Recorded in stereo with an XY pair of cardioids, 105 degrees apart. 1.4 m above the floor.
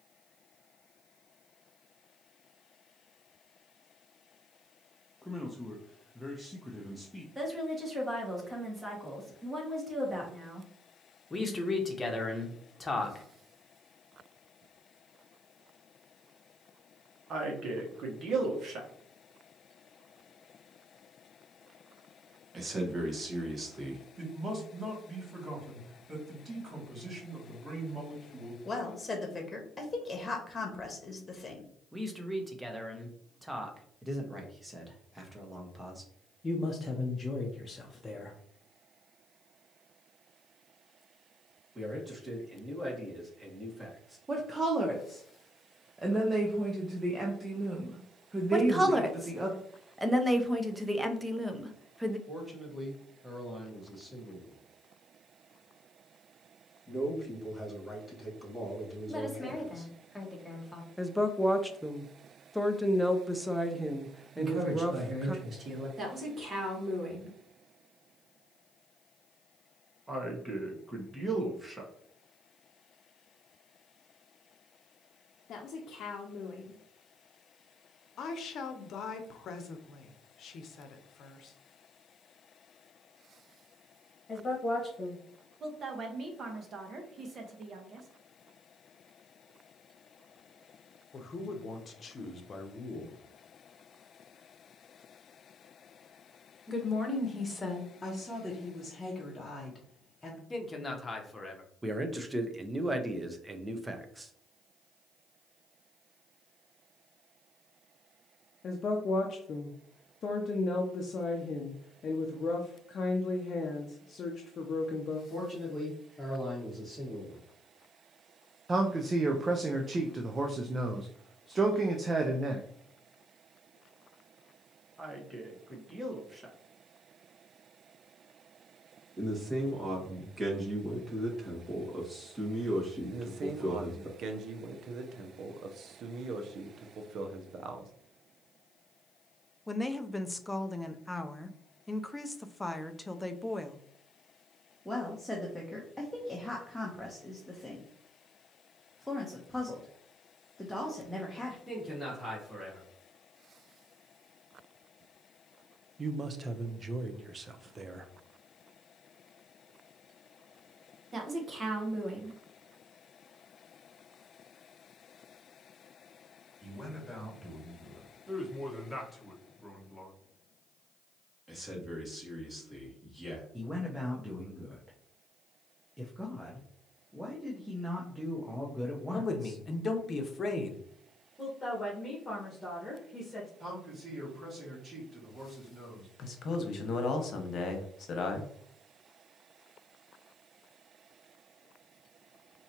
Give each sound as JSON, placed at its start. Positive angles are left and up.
{"t": 5.2, "sound": "a man speaking", "azimuth_deg": 5, "distance_m": 0.7}
{"t": 7.3, "sound": "a woman speaking", "azimuth_deg": -20, "distance_m": 1.7}
{"t": 11.3, "sound": "a man speaking", "azimuth_deg": 20, "distance_m": 1.1}
{"t": 17.3, "sound": "a man speaking", "azimuth_deg": -70, "distance_m": 1.2}
{"t": 22.5, "sound": "a man speaking", "azimuth_deg": -35, "distance_m": 1.3}
{"t": 24.2, "sound": "a man speaking", "azimuth_deg": -40, "distance_m": 2.5}
{"t": 28.6, "sound": "a woman speaking", "azimuth_deg": 25, "distance_m": 1.3}
{"t": 31.9, "sound": "a man speaking", "azimuth_deg": -5, "distance_m": 1.0}
{"t": 34.0, "sound": "a man speaking", "azimuth_deg": -15, "distance_m": 1.2}
{"t": 36.4, "sound": "a man speaking", "azimuth_deg": 25, "distance_m": 0.7}
{"t": 41.8, "sound": "a man speaking", "azimuth_deg": -15, "distance_m": 1.9}
{"t": 44.3, "sound": "a woman speaking", "azimuth_deg": -25, "distance_m": 0.8}
{"t": 48.5, "sound": "a woman speaking", "azimuth_deg": -10, "distance_m": 0.7}
{"t": 52.3, "sound": "a man speaking", "azimuth_deg": -10, "distance_m": 1.3}
{"t": 56.9, "sound": "a man speaking", "azimuth_deg": 10, "distance_m": 2.5}
{"t": 59.1, "sound": "a woman speaking", "azimuth_deg": 0, "distance_m": 1.5}
{"t": 61.0, "sound": "a woman speaking", "azimuth_deg": 0, "distance_m": 0.6}
{"t": 64.3, "sound": "a man speaking", "azimuth_deg": -35, "distance_m": 1.8}
{"t": 66.0, "sound": "a woman speaking", "azimuth_deg": -40, "distance_m": 2.0}
{"t": 70.1, "sound": "a man speaking", "azimuth_deg": -20, "distance_m": 1.4}
{"t": 75.5, "sound": "a woman speaking", "azimuth_deg": 65, "distance_m": 0.7}
{"t": 78.2, "sound": "a woman speaking", "azimuth_deg": 60, "distance_m": 0.8}
{"t": 84.3, "sound": "a woman speaking", "azimuth_deg": 30, "distance_m": 1.4}
{"t": 85.6, "sound": "a woman speaking", "azimuth_deg": -45, "distance_m": 1.2}
{"t": 91.1, "sound": "a man speaking", "azimuth_deg": 40, "distance_m": 0.9}
{"t": 96.7, "sound": "a woman speaking", "azimuth_deg": 25, "distance_m": 1.1}
{"t": 98.0, "sound": "a woman speaking", "azimuth_deg": 15, "distance_m": 1.0}
{"t": 100.5, "sound": "a man speaking", "azimuth_deg": 25, "distance_m": 1.0}
{"t": 101.8, "sound": "a man speaking", "azimuth_deg": -15, "distance_m": 0.8}
{"t": 108.6, "sound": "a woman speaking", "azimuth_deg": 45, "distance_m": 0.6}
{"t": 115.3, "sound": "a man speaking", "azimuth_deg": 0, "distance_m": 1.6}
{"t": 118.7, "sound": "a man speaking", "azimuth_deg": -30, "distance_m": 0.5}
{"t": 125.0, "sound": "a man speaking", "azimuth_deg": -20, "distance_m": 1.3}
{"t": 129.2, "sound": "a man speaking", "azimuth_deg": -20, "distance_m": 1.8}
{"t": 133.1, "sound": "a man speaking", "azimuth_deg": -65, "distance_m": 0.7}
{"t": 139.7, "sound": "a woman speaking", "azimuth_deg": 10, "distance_m": 0.5}
{"t": 144.8, "sound": "a woman speaking", "azimuth_deg": 5, "distance_m": 0.9}
{"t": 151.7, "sound": "a man speaking", "azimuth_deg": 0, "distance_m": 1.9}
{"t": 156.0, "sound": "a man speaking", "azimuth_deg": -35, "distance_m": 0.6}
{"t": 161.1, "sound": "a woman speaking", "azimuth_deg": -35, "distance_m": 1.1}
{"t": 166.6, "sound": "a man speaking", "azimuth_deg": 5, "distance_m": 2.0}
{"t": 168.3, "sound": "a man speaking", "azimuth_deg": 0, "distance_m": 1.5}
{"t": 171.5, "sound": "a man speaking", "azimuth_deg": -20, "distance_m": 2.0}
{"t": 173.5, "sound": "a man speaking", "azimuth_deg": -5, "distance_m": 0.9}
{"t": 179.1, "sound": "a man speaking", "azimuth_deg": 35, "distance_m": 0.9}
{"t": 181.4, "sound": "a woman speaking", "azimuth_deg": 15, "distance_m": 1.5}
{"t": 183.6, "sound": "a man speaking", "azimuth_deg": -30, "distance_m": 2.0}
{"t": 186.2, "sound": "a man speaking", "azimuth_deg": 55, "distance_m": 1.0}